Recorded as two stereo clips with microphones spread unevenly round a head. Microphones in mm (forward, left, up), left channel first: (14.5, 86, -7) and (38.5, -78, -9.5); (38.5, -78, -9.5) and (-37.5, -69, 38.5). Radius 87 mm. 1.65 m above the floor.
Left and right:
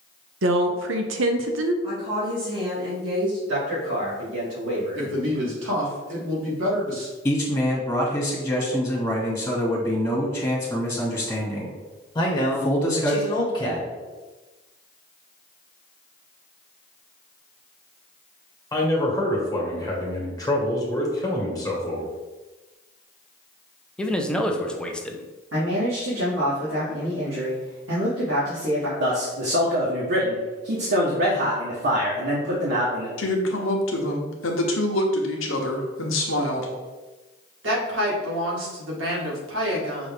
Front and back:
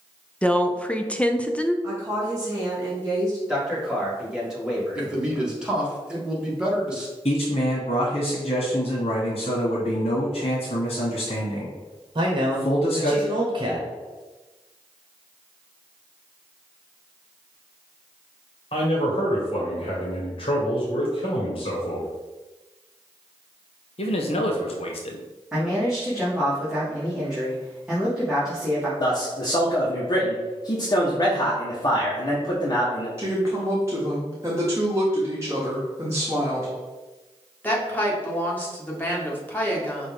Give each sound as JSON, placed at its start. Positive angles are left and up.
{"t": 0.4, "sound": "a woman speaking", "azimuth_deg": -90, "distance_m": 0.6}
{"t": 1.8, "sound": "a woman speaking", "azimuth_deg": -125, "distance_m": 2.0}
{"t": 3.5, "sound": "a man speaking", "azimuth_deg": -105, "distance_m": 2.5}
{"t": 5.0, "sound": "a man speaking", "azimuth_deg": -105, "distance_m": 1.9}
{"t": 7.2, "sound": "a man speaking", "azimuth_deg": 35, "distance_m": 1.9}
{"t": 12.2, "sound": "a man speaking", "azimuth_deg": 165, "distance_m": 0.8}
{"t": 18.7, "sound": "a man speaking", "azimuth_deg": 30, "distance_m": 1.5}
{"t": 24.0, "sound": "a man speaking", "azimuth_deg": 15, "distance_m": 0.7}
{"t": 25.5, "sound": "a man speaking", "azimuth_deg": -105, "distance_m": 1.9}
{"t": 29.0, "sound": "a man speaking", "azimuth_deg": -60, "distance_m": 1.1}
{"t": 33.2, "sound": "a woman speaking", "azimuth_deg": 105, "distance_m": 1.0}
{"t": 37.6, "sound": "a woman speaking", "azimuth_deg": -80, "distance_m": 1.7}